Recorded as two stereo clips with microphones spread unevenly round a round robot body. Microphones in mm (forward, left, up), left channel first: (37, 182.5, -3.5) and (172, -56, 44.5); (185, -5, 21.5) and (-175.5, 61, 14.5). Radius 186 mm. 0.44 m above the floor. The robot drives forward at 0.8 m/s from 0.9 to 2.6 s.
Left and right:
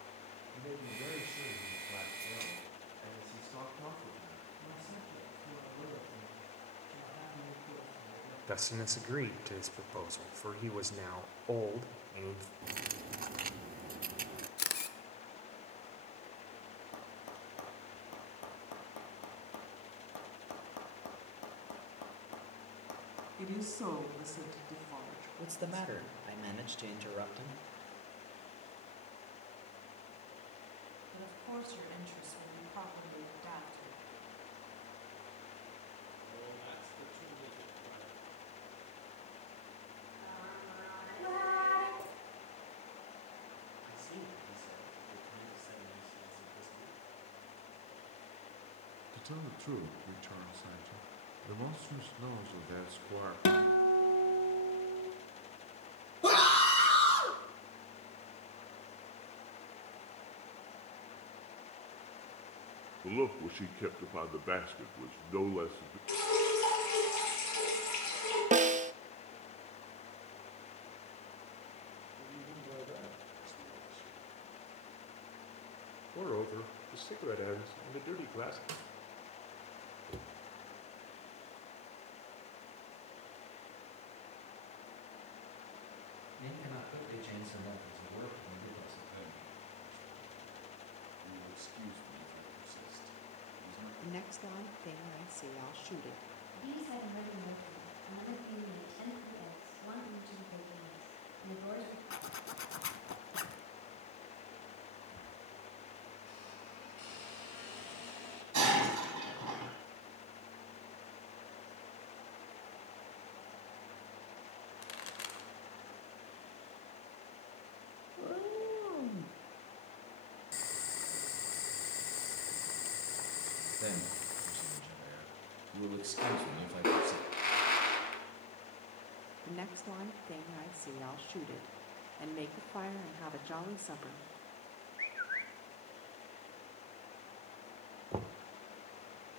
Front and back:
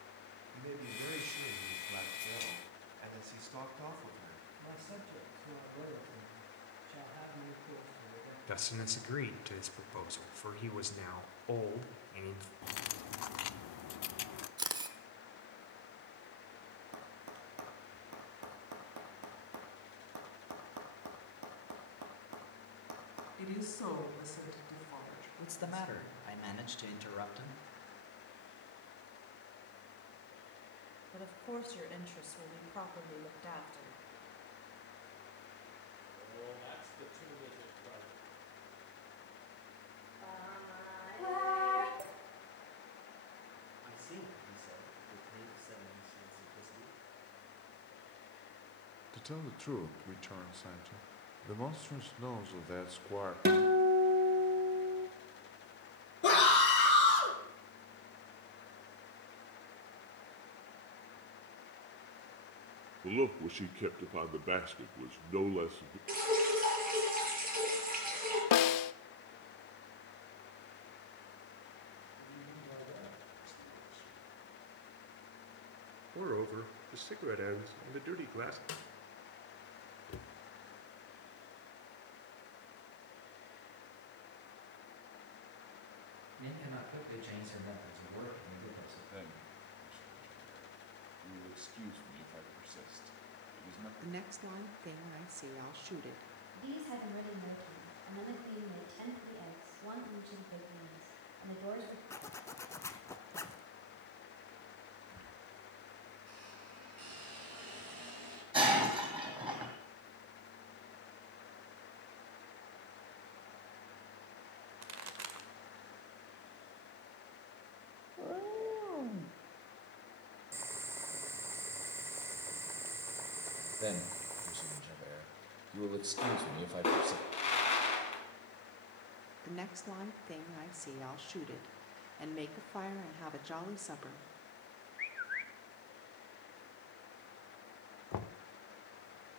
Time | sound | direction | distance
0.5 | a man speaking | 145° right | 2 m
4.6 | a man speaking | 165° left | 3 m
8.5 | a man speaking | 25° left | 1.7 m
12.6 | cutlery clinking | straight ahead | 0.7 m
14.6 | a camera shutter | 95° left | 1.1 m
16.9 | tapping | 125° left | 2.5 m
23.4 | a woman speaking | 20° left | 3.5 m
25.4 | a man speaking | 5° left | 1.9 m
31.1 | a woman speaking | 95° right | 1.8 m
36.1 | a man speaking | 70° left | 9.5 m
40.2 | singing | 75° left | 7.5 m
42.0 | a clink | 145° right | 7 m
43.8 | a man speaking | 85° left | 7.5 m
49.1 | a man speaking | 100° right | 1.1 m
53.5 | a guitar | 105° left | 2 m
56.2 | a scream | 50° left | 7 m
63.0 | a man speaking | 160° right | 0.7 m
66.1 | dripping | 100° left | 5 m
68.5 | a snare drum | 10° left | 0.6 m
72.2 | a man speaking | 35° left | 7 m
76.2 | a man speaking | 155° left | 1.2 m
78.7 | a snare drum | 55° right | 1.4 m
80.1 | a cupboard door | 15° left | 0.6 m
86.4 | a man speaking | 135° left | 7.5 m
89.1 | a man speaking | 105° right | 1.9 m
94.0 | a woman speaking | 130° left | 1.1 m
96.5 | a woman speaking | 140° left | 2.5 m
102.1 | a zipper | 70° left | 0.9 m
105.1 | a squeak | 120° left | 3.5 m
108.5 | breaking glass | 115° right | 3 m
114.8 | a pop | 130° left | 1.6 m
118.2 | a cat meowing | 80° left | 1.2 m
120.5 | boiling | 85° left | 0.7 m
123.8 | a man speaking | 115° right | 1.4 m
126.2 | a pop | 65° left | 4 m
129.4 | a woman speaking | 80° left | 1.3 m
135.0 | a bird | 50° left | 0.7 m
138.1 | knocking | 10° left | 0.8 m